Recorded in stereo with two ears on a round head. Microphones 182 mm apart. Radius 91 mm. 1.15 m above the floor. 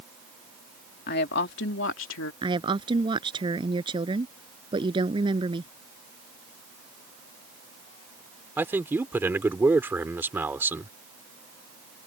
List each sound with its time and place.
1.1 s a woman speaking: 50° left (ahead or behind); by 2.3 s 75° left (ahead or behind)
2.4 s a woman speaking: 25° right (ahead or behind)
8.6 s a man speaking: 10° right (ahead or behind)